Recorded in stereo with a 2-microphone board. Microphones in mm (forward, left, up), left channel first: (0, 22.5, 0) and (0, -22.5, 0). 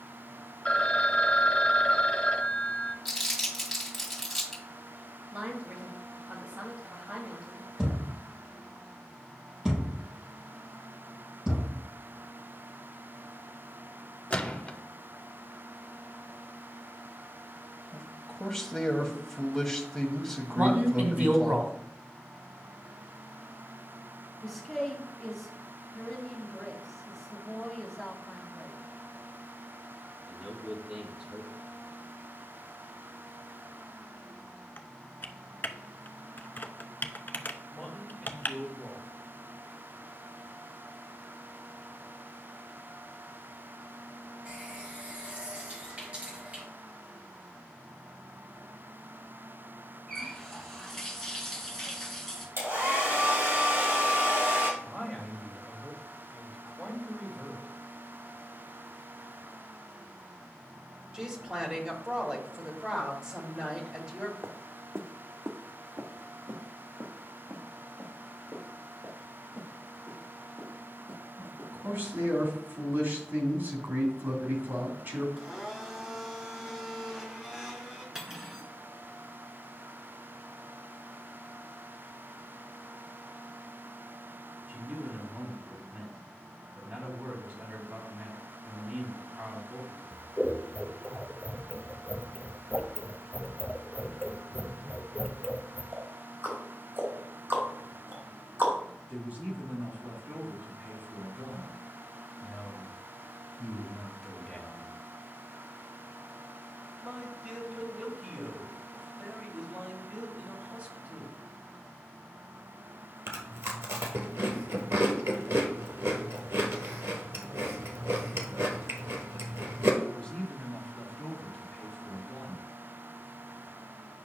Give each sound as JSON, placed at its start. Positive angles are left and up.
{"t": 0.7, "sound": "a phone ringing", "side_deg": 25, "distance_m": 0.6}
{"t": 3.0, "sound": "crumpling", "side_deg": 5, "distance_m": 2.5}
{"t": 5.3, "sound": "a woman speaking", "side_deg": -35, "distance_m": 1.1}
{"t": 7.8, "sound": "a thud", "side_deg": -20, "distance_m": 4.0}
{"t": 14.3, "sound": "a gunshot", "side_deg": 30, "distance_m": 0.7}
{"t": 17.9, "sound": "a man speaking", "side_deg": 10, "distance_m": 1.2}
{"t": 20.6, "sound": "a man speaking", "side_deg": -45, "distance_m": 2.0}
{"t": 24.4, "sound": "a man speaking", "side_deg": 5, "distance_m": 2.5}
{"t": 30.3, "sound": "a man speaking", "side_deg": -30, "distance_m": 2.0}
{"t": 34.8, "sound": "typing on a keyboard", "side_deg": 45, "distance_m": 0.5}
{"t": 37.7, "sound": "a man speaking", "side_deg": -10, "distance_m": 4.0}
{"t": 44.5, "sound": "a running tap", "side_deg": -35, "distance_m": 3.0}
{"t": 50.1, "sound": "a running tap", "side_deg": 5, "distance_m": 1.9}
{"t": 52.6, "sound": "a hair dryer", "side_deg": -75, "distance_m": 3.0}
{"t": 54.8, "sound": "a man speaking", "side_deg": -5, "distance_m": 1.5}
{"t": 61.1, "sound": "a woman speaking", "side_deg": -20, "distance_m": 1.4}
{"t": 64.4, "sound": "footsteps", "side_deg": -65, "distance_m": 0.8}
{"t": 71.4, "sound": "a man speaking", "side_deg": -55, "distance_m": 2.5}
{"t": 75.4, "sound": "a blender", "side_deg": -15, "distance_m": 1.7}
{"t": 78.2, "sound": "cutlery clinking", "side_deg": -10, "distance_m": 1.8}
{"t": 84.7, "sound": "a man speaking", "side_deg": -45, "distance_m": 2.5}
{"t": 90.1, "sound": "scissors", "side_deg": 5, "distance_m": 0.7}
{"t": 95.9, "sound": "ticking", "side_deg": -65, "distance_m": 3.0}
{"t": 99.1, "sound": "a man speaking", "side_deg": -50, "distance_m": 3.0}
{"t": 102.4, "sound": "a man speaking", "side_deg": 20, "distance_m": 0.9}
{"t": 107.0, "sound": "a man speaking", "side_deg": -35, "distance_m": 1.6}
{"t": 113.3, "sound": "chewing", "side_deg": -75, "distance_m": 1.3}
{"t": 120.0, "sound": "a man speaking", "side_deg": 20, "distance_m": 2.0}